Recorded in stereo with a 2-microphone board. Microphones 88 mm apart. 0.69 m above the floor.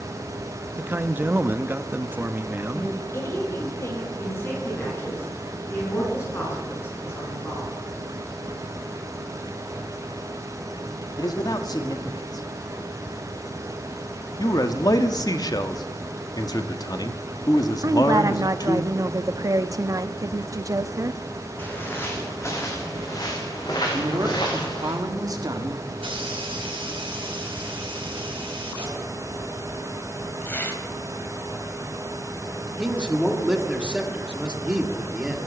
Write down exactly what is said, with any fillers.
The kind gentleman got them for me, ma'am. When any of these things need safety matches, the immortal specialist is on call. It is without significance. You are as light as seashells, answered the tunny, who was as I'm glad I'm not driving over the prairie tonight with Mister Joseph. The work of plowing is done. Kings who won't lift their scepters must yield at the end.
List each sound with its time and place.
0.8 s a man speaking: 25° right (ahead or behind), 0.5 m
2.8 s a woman speaking: 30° left (ahead or behind), 3.5 m
4.2 s a woman speaking: 30° left (ahead or behind), 6.5 m
11.2 s a man speaking: 50° left (ahead or behind), 1.2 m
14.4 s a man speaking: 45° left (ahead or behind), 0.9 m
17.8 s a woman speaking: 40° right (ahead or behind), 0.7 m
21.6 s footsteps: 20° left (ahead or behind), 2 m; by 24.9 s 60° left (ahead or behind), 3.5 m
23.9 s a woman speaking: 45° right (ahead or behind), 1.8 m
25.9 s a hiss: 75° right (ahead or behind), 5 m
30.4 s tearing paper: 25° left (ahead or behind), 2 m
32.8 s a man speaking: 10° right (ahead or behind), 1.7 m